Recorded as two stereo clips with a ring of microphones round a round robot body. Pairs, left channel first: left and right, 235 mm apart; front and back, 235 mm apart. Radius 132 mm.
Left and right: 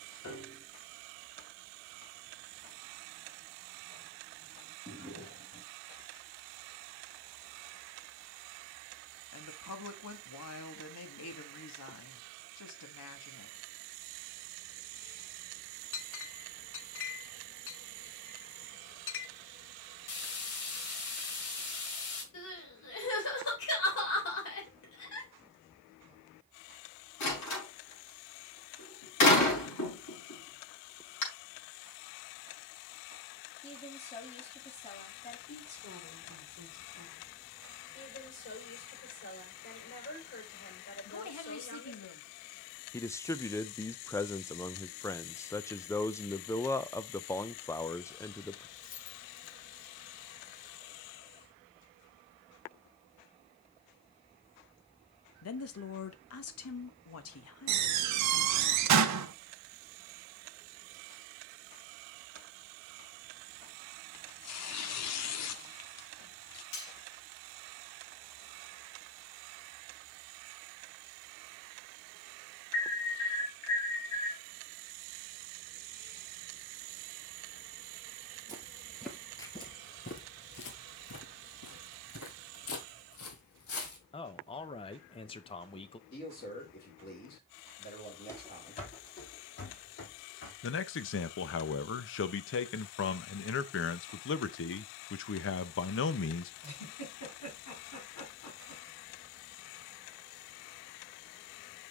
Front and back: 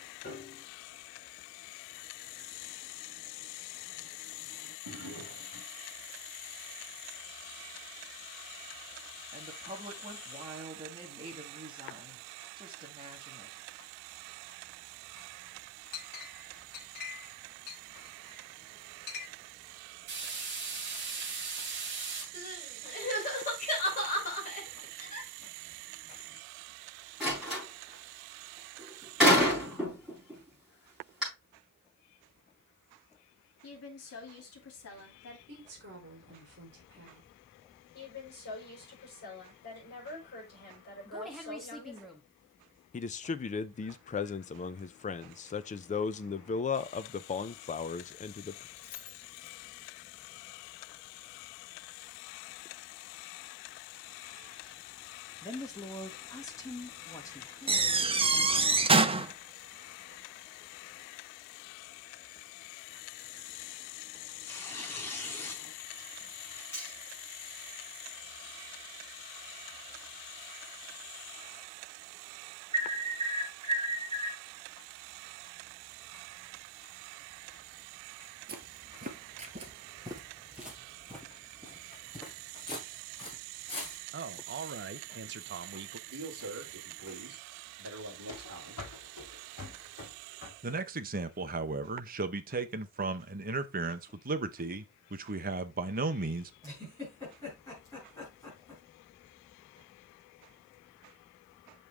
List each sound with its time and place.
0.2 s a piano: 60° left, 3 m
4.8 s a drawer: 160° left, 1.8 m
9.3 s a woman speaking: 110° left, 1.5 m
15.9 s a clink: 55° left, 0.8 m
20.1 s frying: 130° left, 1.8 m
22.3 s crying: 65° left, 3.5 m
27.2 s a door slam: 95° left, 5 m
33.6 s a woman speaking: 30° left, 2.5 m
35.5 s a woman speaking: 130° left, 3.5 m
37.9 s a woman speaking: 55° left, 4.5 m
41.0 s a woman speaking: 90° left, 1.4 m
42.9 s a man speaking: 20° left, 0.5 m
48.8 s keys jangling: 55° left, 1.5 m
55.4 s a woman speaking: 75° left, 1.1 m
57.7 s a door slam: 110° right, 0.7 m
64.1 s tearing paper: 80° left, 0.8 m
66.7 s cutlery clinking: 80° left, 4.5 m
72.7 s an alarm: 110° left, 1.6 m
78.5 s footsteps: 165° right, 1.1 m; by 84.0 s 70° left, 2.5 m
84.1 s a man speaking: 155° left, 0.6 m
86.1 s a man speaking: 145° left, 3 m
88.3 s running footsteps: 15° left, 1.7 m; by 90.5 s 55° left, 4 m
90.6 s a man speaking: 125° left, 0.6 m
96.6 s a giggle: 80° left, 3.5 m